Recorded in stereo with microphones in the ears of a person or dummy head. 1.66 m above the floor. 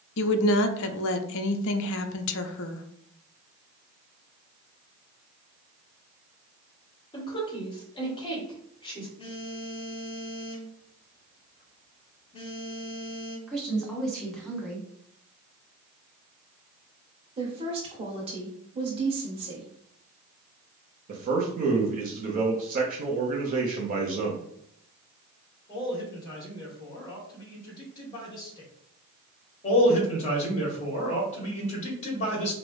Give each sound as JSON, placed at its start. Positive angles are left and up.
{"t": 0.2, "sound": "a woman speaking", "side_deg": 70, "distance_m": 0.5}
{"t": 7.1, "sound": "a woman speaking", "side_deg": 25, "distance_m": 2.0}
{"t": 9.2, "sound": "a phone buzzing", "side_deg": 25, "distance_m": 0.7}
{"t": 13.5, "sound": "a woman speaking", "side_deg": 0, "distance_m": 1.3}
{"t": 17.4, "sound": "a woman speaking", "side_deg": -30, "distance_m": 1.3}
{"t": 21.1, "sound": "a man speaking", "side_deg": -50, "distance_m": 0.7}
{"t": 25.7, "sound": "a man speaking", "side_deg": 20, "distance_m": 2.0}
{"t": 29.6, "sound": "a man speaking", "side_deg": 35, "distance_m": 1.8}